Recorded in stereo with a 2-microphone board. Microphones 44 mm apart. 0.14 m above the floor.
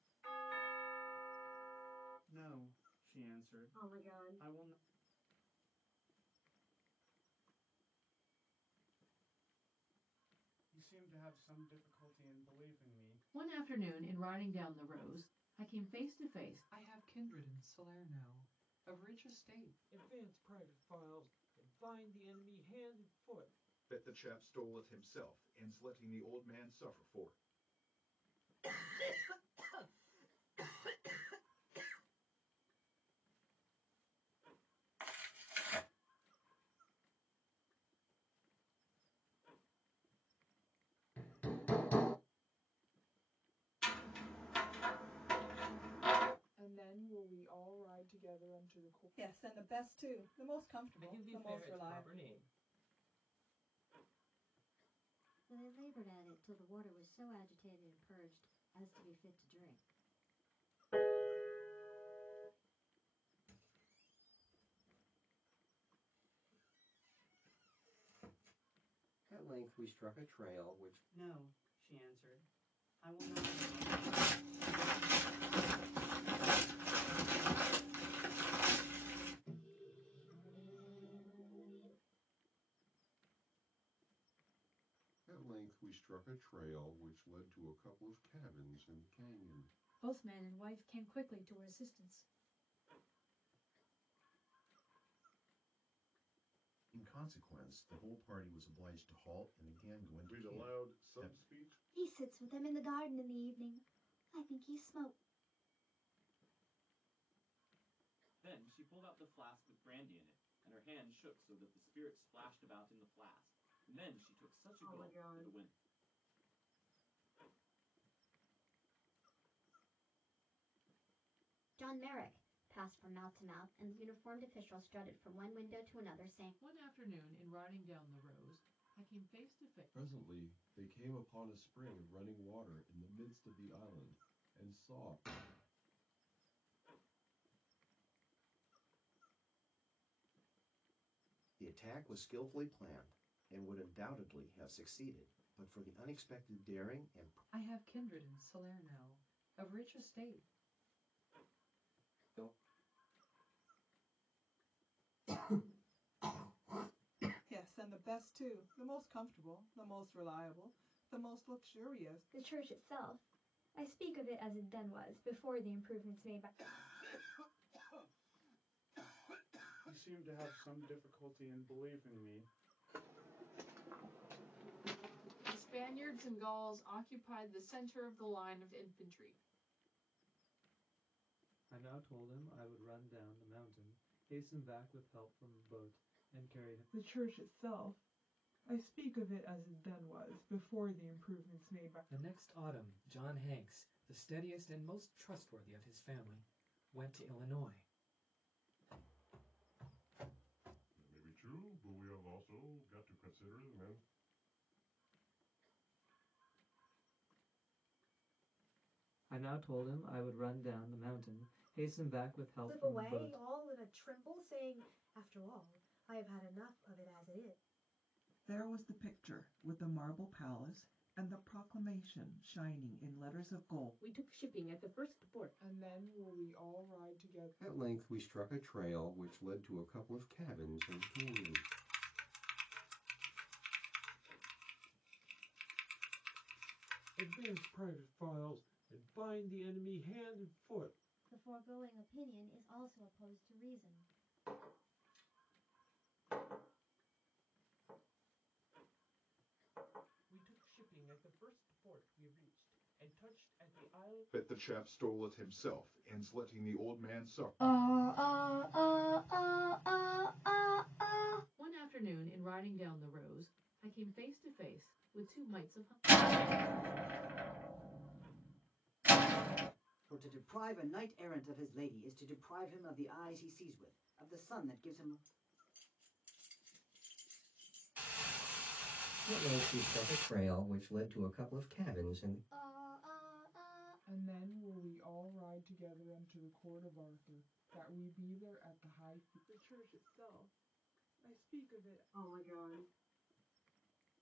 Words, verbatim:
No, she answered. Oh my God. I will not. You seem to have some difficulty in believing me. One afternoon, in riding down the Rose, I came face to face. I have kindred in Salerno, of rich estate. Advance private files and find the enemy hand and foot. Bet the chap stole it himself, and's letting the old man suffer for it. And then will we all ride together unto the court? Yes, and the best too. The most comfortable, the most reliable. Name. So they labored at it till the water was so agitated and purged as to be fit to drink. At length we struck a trail which... No, she answered. I will not... At length we struck a trail which led to a couple of cabins in the canyon. Both man and wife came quickly to our assistance. In consequence, the whole party was obliged to halt and again go into camp. Read aloud some speech. He sits with them in the garden in the evening. I think he smoked. Then she pulled out the flask with brandy in it, and her hand shook so that the spirit splashed about in the flask. And then she took such a oh gulp that it went. John Merrick passed from mouth to mouth, and the uniformed official strutted from one window to another, saying, One afternoon, in riding down the Rose, I came face to face. Presently, they came upon a spring of running water in the midst of the island, and saw... The attack was skillfully planned, and would undoubtedly have succeeded, but for the unexpected daring and... I have kindred in Salerno, of rich estate. Yes, and the best too. The most comfortable, the most reliable, the most luxurious. The church itself. I speak of it as it then was, before the improvements made by... You seem to have some difficulty in believing me. The Spaniards and Gauls occupied the center of the line of infantry. I now told him I would run down the mountain, hasten back with help from a boat, and carry him. The church itself. I speak of it as it then was, before the improvements made by... The next autumn, John Hanks, the steadiest and most trustworthy of his family, went to Illinois. That may be true, but we have also got to consider the men. I now told him I would run down the mountain, hasten back with help Slip from away, the boat. all in a tremble, saying, After all, I have had enough of it as it is. There was the picture, with the marble palace, and the proclamation shining in letters of gold. We took shipping at the first port. And then will we all ride together? At length we struck a trail which led to a couple of cabins in the canyon. Advance private files and find the enemy hand and foot. The foregoing opinion is also opposed to reason. We took shipping at the first port we reached, and touched at the island... Bet the chap stole it himself, and's letting the old man suffer. Uh, uh, uh, uh, uh, uh, uh. One afternoon, in riding down the Rose, I came face to face with two mites of hunger. For to deprive a knight-errant of his lady is to deprive him of the eyes he sees with, of the sun that gives him... At length we struck a trail which led to a couple of cabins and... Uh, uh, uh. And then will we all ride together unto the court of Arthur, that we be there at the high feet. The church itself. I speak of it. Oh my God.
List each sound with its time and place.
0.2 s a doorbell: 20° right (ahead or behind), 1.7 m
2.3 s a man speaking: 40° right (ahead or behind), 1.4 m
3.7 s a woman speaking: 10° right (ahead or behind), 1.1 m
10.7 s a man speaking: 30° right (ahead or behind), 2 m
13.3 s a woman speaking: 35° right (ahead or behind), 1.4 m
16.7 s a woman speaking: 5° right (ahead or behind), 1.7 m
19.9 s a man speaking: 15° right (ahead or behind), 1.0 m
23.9 s a man speaking: 25° left (ahead or behind), 1.3 m
28.6 s a cough: 45° right (ahead or behind), 1.9 m
35.0 s tearing paper: 40° right (ahead or behind), 1.3 m
41.2 s hammering: 40° left (ahead or behind), 1.2 m
43.8 s scissors: 15° left (ahead or behind), 1.2 m
46.6 s a woman speaking: 25° left (ahead or behind), 1.3 m
49.2 s a woman speaking: 35° right (ahead or behind), 2 m
51.0 s a man speaking: 20° right (ahead or behind), 1.1 m
55.5 s a woman speaking: 40° left (ahead or behind), 1.4 m
60.9 s a piano: 30° left (ahead or behind), 1.7 m
63.5 s a squeak: 60° right (ahead or behind), 1.1 m
69.3 s a man speaking: 40° right (ahead or behind), 1.7 m
71.1 s a man speaking: 20° left (ahead or behind), 1.6 m
73.2 s tearing paper: 65° right (ahead or behind), 1.0 m
79.5 s a microwave: 15° left (ahead or behind), 1.2 m
85.3 s a man speaking: 5° right (ahead or behind), 1.4 m
90.0 s a woman speaking: 15° left (ahead or behind), 1.5 m
96.9 s a man speaking: 10° left (ahead or behind), 2 m
100.3 s a man speaking: 40° right (ahead or behind), 1.6 m
102.0 s a woman speaking: 15° left (ahead or behind), 1.2 m
108.4 s a man speaking: 30° right (ahead or behind), 1.4 m
114.8 s a woman speaking: 5° left (ahead or behind), 1.1 m
121.8 s a woman speaking: 25° right (ahead or behind), 2 m
126.6 s a woman speaking: 10° right (ahead or behind), 1.4 m
129.9 s a man speaking: 5° right (ahead or behind), 1.9 m
135.2 s a gunshot: 10° left (ahead or behind), 0.8 m
141.6 s a man speaking: 15° left (ahead or behind), 1.1 m
147.5 s a woman speaking: 40° right (ahead or behind), 1.4 m
152.4 s a microwave: 50° right (ahead or behind), 1.9 m
155.3 s throat clearing: 20° right (ahead or behind), 2 m
157.5 s a woman speaking: 5° right (ahead or behind), 1.1 m
162.3 s a woman speaking: 20° right (ahead or behind), 1.0 m
166.6 s a cough: centre (ahead or behind), 1.1 m
169.9 s a man speaking: 35° right (ahead or behind), 1.8 m
172.9 s footsteps: 80° right, 1.1 m; by 176.3 s 25° left (ahead or behind), 1.1 m
175.5 s a woman speaking: 25° left (ahead or behind), 1.3 m
181.7 s a man speaking: 40° right (ahead or behind), 2 m
186.9 s a woman speaking: 35° right (ahead or behind), 1.4 m
192.1 s a man speaking: 10° right (ahead or behind), 1.3 m
198.9 s running footsteps: 50° left (ahead or behind), 0.6 m; by 200.8 s 50° right (ahead or behind), 1.5 m
200.9 s a man speaking: 40° right (ahead or behind), 2 m
209.3 s a man speaking: 15° right (ahead or behind), 1.6 m
212.7 s a woman speaking: 15° right (ahead or behind), 1.2 m
218.5 s a woman speaking: 25° left (ahead or behind), 1.8 m
224.0 s a woman speaking: 25° left (ahead or behind), 1.1 m
225.6 s a woman speaking: 10° right (ahead or behind), 1.1 m
227.6 s a man speaking: 15° left (ahead or behind), 1.1 m
230.8 s typing on a keyboard: 10° right (ahead or behind), 0.7 m
237.2 s a man speaking: 25° left (ahead or behind), 1.2 m
241.3 s a woman speaking: 25° right (ahead or behind), 2.0 m
244.5 s a clink: 20° right (ahead or behind), 1.0 m
250.3 s a woman speaking: 35° right (ahead or behind), 2 m
254.3 s a man speaking: 25° left (ahead or behind), 1.2 m
257.6 s singing: 45° left (ahead or behind), 1.1 m
261.6 s a woman speaking: 35° right (ahead or behind), 1.9 m
266.0 s a door slam: 55° right (ahead or behind), 1.8 m
270.1 s a man speaking: 20° left (ahead or behind), 1.1 m
275.2 s keys jangling: 40° right (ahead or behind), 1.9 m
278.0 s crumpling: 40° right (ahead or behind), 2 m
279.3 s a man speaking: 25° right (ahead or behind), 1.9 m
282.5 s singing: 10° right (ahead or behind), 1.1 m
284.1 s a woman speaking: 55° right (ahead or behind), 1.7 m
289.5 s a woman speaking: 40° right (ahead or behind), 2 m
292.1 s a woman speaking: 35° right (ahead or behind), 1.6 m